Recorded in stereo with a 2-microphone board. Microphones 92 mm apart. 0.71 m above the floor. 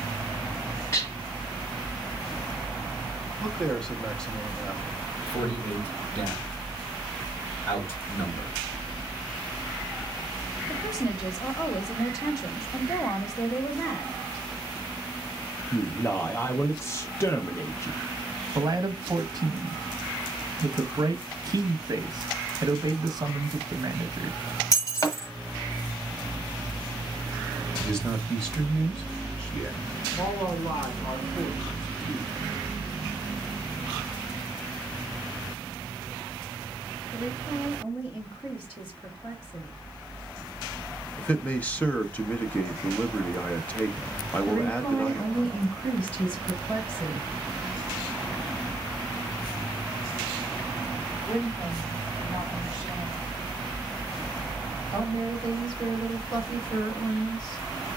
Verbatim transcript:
How clear is the maximum now? forty-eight down. Outnumbered. The personages are always in their tantrums and go on as though they were mad. You lie. I will exterminate you. Lad of fourteen, with a bright, keen face, had obeyed the summons of the manager. It is not Eastern news? She asked. All our lives are forced to do. The reply only increased his perplexity. If it may serve to mitigate the liberty I have taken, I will the add that I have only increased his perplexity. Gwynplaine did not understand. Oh, no, they use very little fluffy fur ornaments.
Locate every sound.
0.9 s dishes clattering: 35° left (ahead or behind), 3.5 m
3.4 s a man speaking: 10° left (ahead or behind), 0.8 m
5.3 s a man speaking: 30° left (ahead or behind), 3 m
10.7 s a woman speaking: 40° left (ahead or behind), 0.9 m
15.7 s a man speaking: 30° left (ahead or behind), 0.5 m
18.6 s a man speaking: 40° right (ahead or behind), 0.7 m
24.7 s breaking glass: 35° left (ahead or behind), 1.2 m
27.8 s a man speaking: 5° left (ahead or behind), 1.1 m
30.2 s a man speaking: 35° left (ahead or behind), 2 m
37.1 s a woman speaking: 60° left (ahead or behind), 2 m
41.2 s a man speaking: 15° left (ahead or behind), 0.6 m
44.5 s a woman speaking: 25° left (ahead or behind), 2 m
51.2 s a woman speaking: 40° left (ahead or behind), 3.5 m
54.9 s a woman speaking: 55° left (ahead or behind), 2.5 m